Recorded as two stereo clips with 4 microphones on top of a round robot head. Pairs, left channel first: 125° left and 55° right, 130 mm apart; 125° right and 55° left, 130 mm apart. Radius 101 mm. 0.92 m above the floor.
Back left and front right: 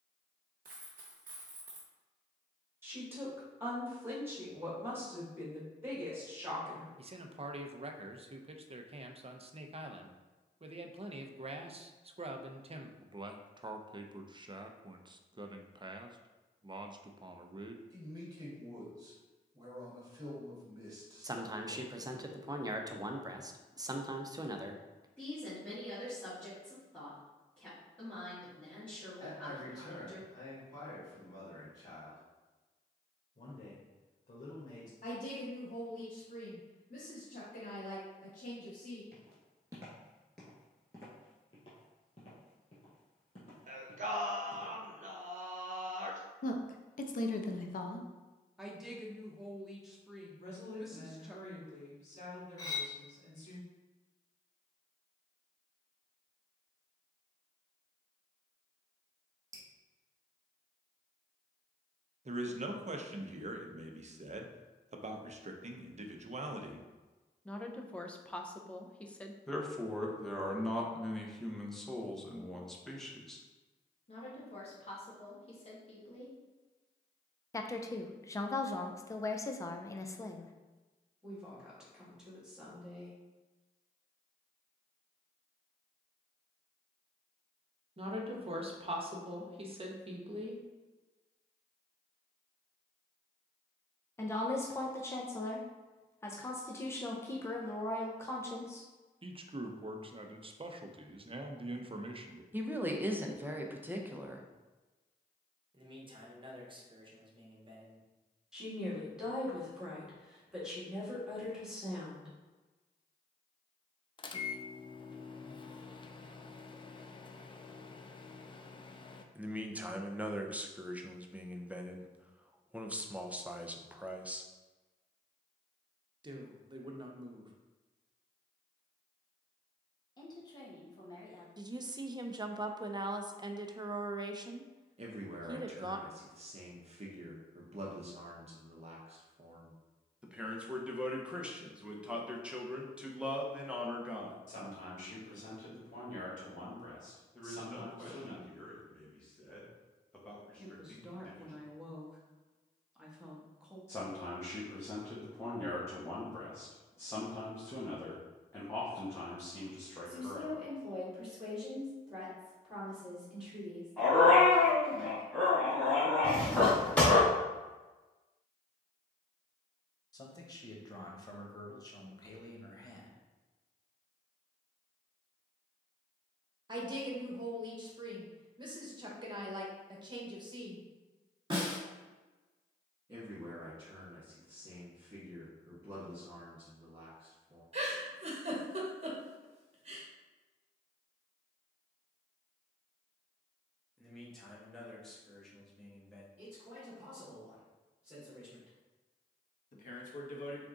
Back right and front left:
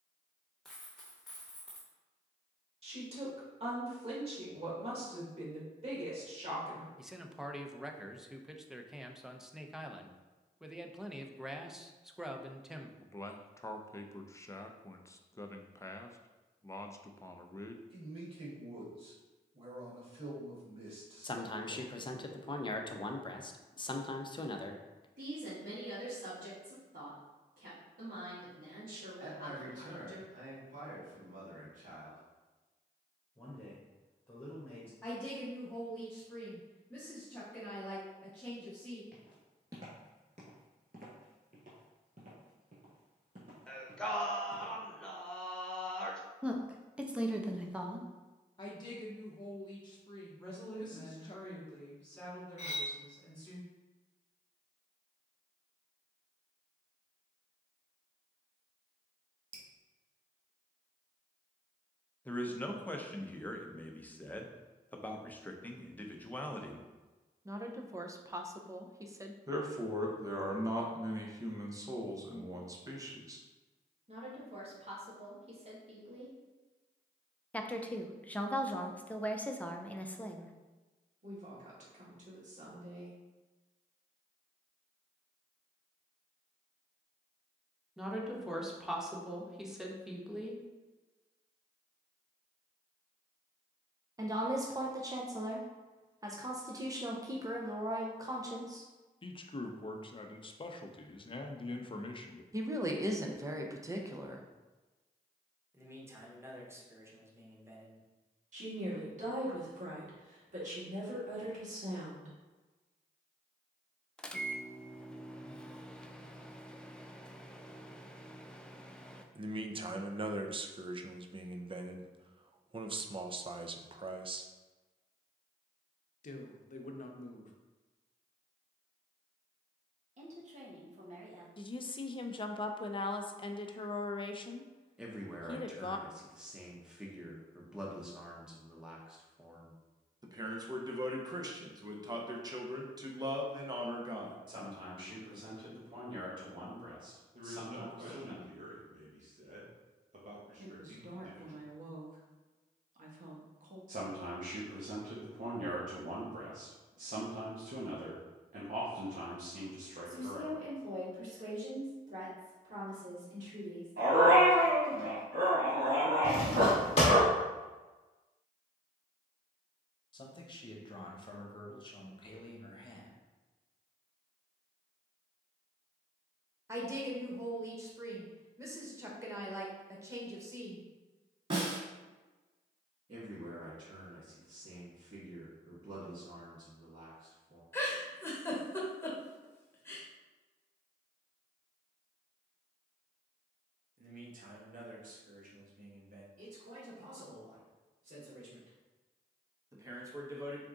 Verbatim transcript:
She took unflinching what must have been the biggest shock in her. He sent a party of wreckers who pitched their camps on Snake Island, where they had plenty of grass, scrub, and timber. A black tar-papered shack went scudding past, lodged upon a ridge. In Meeting Woods, whereon a film of mist. Sometimes she presented the poignard to one breast, sometimes to another. These and many other subjects of thought kept the mind of Nan Sherwood. At my return, I inquired for the mother and child. One day, the little maids... I dig a new hole each spring. Missus Chuck and I like a change of scene. Look, it's later than I thought. I dig a new hole each spring. Resolute Missus hurriedly saddled their horses and soon... There is no question here, it may be said, about restricting individuality. Not a divorce possible, he said. Therefore, there are not many human souls in one species. Not a divorce possible, he said feebly. Chapter two. Jean Valjean still wears his arm in a sling. We've all got to come to it someday. Not a divorce possible, he said feebly. And on this point the Chancellor, as constitutional keeper of the royal conscience... Each group works at its specialties and the information. He really isn't very particular. In the meantime, another excursion was being invented. She nearly died with fright, but she never uttered a sound. In the meantime, another excursion was being invented, one of small size and price. Still, they would not move. Into training for Mary Ellen. Did you see him jump up when Alice ended her oration? Everywhere I turned, I see the same figure, her bloodless arms and relaxed form. The parents were devoted Christians who had taught their children to love and honor God. Sometimes she presented the poignard to one breast. There is no question here, it may be said, about restricting. It was dark when I awoke. I felt cold. Sometimes she presented the poignard to one breast, sometimes to another, and oftentimes seemed to strike her. Soussio employed persuasions, threats, promises, entreaties. Something she had drawn from her girdle shone palely in her hand. I dig a new hole each spring. Missus Chuck and I like a change of scene. Everywhere I turn, I see the same figure, her bloodless arms and relaxed form. In the meantime, another excursion was being invented. It's quite a possible one, said Sir Richmond. The parents were devoted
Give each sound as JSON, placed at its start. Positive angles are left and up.
{"t": 0.7, "sound": "a dropped coin", "azimuth_deg": -40, "distance_m": 0.6}
{"t": 2.8, "sound": "a woman speaking", "azimuth_deg": 20, "distance_m": 1.8}
{"t": 7.0, "sound": "a man speaking", "azimuth_deg": -35, "distance_m": 0.6}
{"t": 13.0, "sound": "a man speaking", "azimuth_deg": -75, "distance_m": 0.5}
{"t": 17.9, "sound": "a man speaking", "azimuth_deg": 10, "distance_m": 1.6}
{"t": 21.2, "sound": "a man speaking", "azimuth_deg": -100, "distance_m": 0.6}
{"t": 25.2, "sound": "a woman speaking", "azimuth_deg": 45, "distance_m": 1.7}
{"t": 29.2, "sound": "a man speaking", "azimuth_deg": 65, "distance_m": 2.0}
{"t": 33.4, "sound": "a man speaking", "azimuth_deg": 160, "distance_m": 1.2}
{"t": 35.0, "sound": "a woman speaking", "azimuth_deg": 155, "distance_m": 1.5}
{"t": 39.1, "sound": "footsteps", "azimuth_deg": -35, "distance_m": 1.0}
{"t": 43.7, "sound": "singing", "azimuth_deg": -45, "distance_m": 0.9}
{"t": 46.4, "sound": "a woman speaking", "azimuth_deg": 135, "distance_m": 0.6}
{"t": 48.6, "sound": "a woman speaking", "azimuth_deg": -140, "distance_m": 0.7}
{"t": 50.4, "sound": "a woman speaking", "azimuth_deg": 150, "distance_m": 2.0}
{"t": 52.6, "sound": "cutlery clinking", "azimuth_deg": -165, "distance_m": 0.6}
{"t": 59.5, "sound": "dripping", "azimuth_deg": 15, "distance_m": 0.8}
{"t": 62.2, "sound": "a man speaking", "azimuth_deg": -50, "distance_m": 0.6}
{"t": 67.5, "sound": "a woman speaking", "azimuth_deg": 60, "distance_m": 0.6}
{"t": 69.5, "sound": "a man speaking", "azimuth_deg": 45, "distance_m": 0.9}
{"t": 74.1, "sound": "a woman speaking", "azimuth_deg": 90, "distance_m": 1.6}
{"t": 77.5, "sound": "a woman speaking", "azimuth_deg": 165, "distance_m": 0.6}
{"t": 81.2, "sound": "a woman speaking", "azimuth_deg": 30, "distance_m": 2.0}
{"t": 88.0, "sound": "a woman speaking", "azimuth_deg": -35, "distance_m": 1.0}
{"t": 94.2, "sound": "a woman speaking", "azimuth_deg": 80, "distance_m": 0.7}
{"t": 99.2, "sound": "a man speaking", "azimuth_deg": -90, "distance_m": 0.6}
{"t": 102.5, "sound": "a woman speaking", "azimuth_deg": 10, "distance_m": 0.7}
{"t": 105.7, "sound": "a man speaking", "azimuth_deg": -15, "distance_m": 1.1}
{"t": 108.5, "sound": "a woman speaking", "azimuth_deg": 30, "distance_m": 2.0}
{"t": 114.2, "sound": "a microwave", "azimuth_deg": 150, "distance_m": 0.5}
{"t": 119.3, "sound": "a man speaking", "azimuth_deg": 20, "distance_m": 0.5}
{"t": 126.2, "sound": "a man speaking", "azimuth_deg": -110, "distance_m": 0.7}
{"t": 130.2, "sound": "a woman speaking", "azimuth_deg": 70, "distance_m": 1.4}
{"t": 131.6, "sound": "a woman speaking", "azimuth_deg": -95, "distance_m": 0.5}
{"t": 135.0, "sound": "a man speaking", "azimuth_deg": -30, "distance_m": 0.8}
{"t": 140.2, "sound": "a man speaking", "azimuth_deg": 20, "distance_m": 0.9}
{"t": 144.5, "sound": "a man speaking", "azimuth_deg": 105, "distance_m": 2.0}
{"t": 147.3, "sound": "a man speaking", "azimuth_deg": 45, "distance_m": 1.4}
{"t": 150.6, "sound": "a woman speaking", "azimuth_deg": 30, "distance_m": 1.1}
{"t": 153.9, "sound": "a man speaking", "azimuth_deg": 60, "distance_m": 1.1}
{"t": 160.1, "sound": "a woman speaking", "azimuth_deg": 30, "distance_m": 2.0}
{"t": 164.0, "sound": "a dog barking", "azimuth_deg": 45, "distance_m": 1.8}
{"t": 166.2, "sound": "a drawer", "azimuth_deg": -160, "distance_m": 0.6}
{"t": 170.1, "sound": "a man speaking", "azimuth_deg": -175, "distance_m": 1.0}
{"t": 176.7, "sound": "a woman speaking", "azimuth_deg": -10, "distance_m": 1.3}
{"t": 181.5, "sound": "a snare drum", "azimuth_deg": 5, "distance_m": 1.7}
{"t": 183.1, "sound": "a man speaking", "azimuth_deg": 5, "distance_m": 1.8}
{"t": 187.7, "sound": "a giggle", "azimuth_deg": -60, "distance_m": 1.1}
{"t": 194.0, "sound": "a man speaking", "azimuth_deg": 40, "distance_m": 1.2}
{"t": 196.4, "sound": "a man speaking", "azimuth_deg": 25, "distance_m": 1.9}
{"t": 199.7, "sound": "a man speaking", "azimuth_deg": 120, "distance_m": 1.2}